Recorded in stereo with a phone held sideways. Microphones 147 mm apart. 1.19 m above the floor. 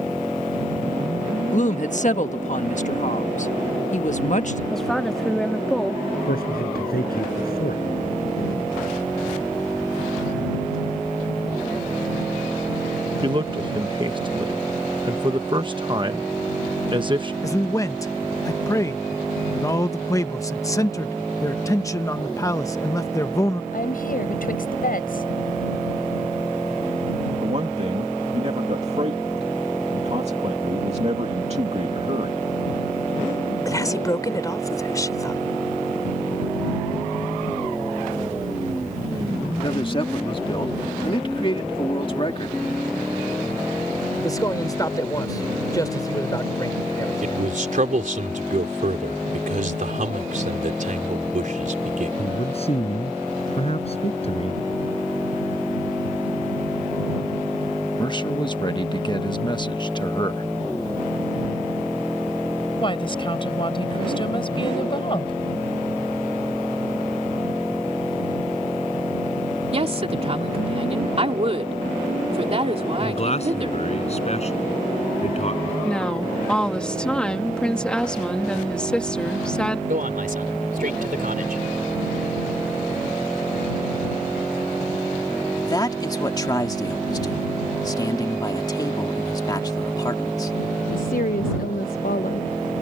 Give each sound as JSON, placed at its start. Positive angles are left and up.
{"t": 1.5, "sound": "a woman speaking", "side_deg": 55}
{"t": 4.7, "sound": "a woman speaking", "side_deg": 5}
{"t": 6.3, "sound": "a man speaking", "side_deg": 75}
{"t": 13.2, "sound": "a man speaking", "side_deg": -30}
{"t": 17.4, "sound": "a man speaking", "side_deg": 20}
{"t": 23.7, "sound": "a woman speaking", "side_deg": 70}
{"t": 27.4, "sound": "a man speaking", "side_deg": -45}
{"t": 33.6, "sound": "a woman speaking", "side_deg": 25}
{"t": 39.6, "sound": "a man speaking", "side_deg": 35}
{"t": 44.2, "sound": "a man speaking", "side_deg": 25}
{"t": 47.2, "sound": "a man speaking", "side_deg": -60}
{"t": 52.2, "sound": "a man speaking", "side_deg": 40}
{"t": 58.0, "sound": "a man speaking", "side_deg": 30}
{"t": 62.8, "sound": "a woman speaking", "side_deg": 35}
{"t": 69.7, "sound": "a woman speaking", "side_deg": -40}
{"t": 73.0, "sound": "a man speaking", "side_deg": 45}
{"t": 75.8, "sound": "a woman speaking", "side_deg": 5}
{"t": 79.9, "sound": "a man speaking", "side_deg": -65}
{"t": 85.7, "sound": "a man speaking", "side_deg": 25}
{"t": 90.9, "sound": "a woman speaking", "side_deg": 65}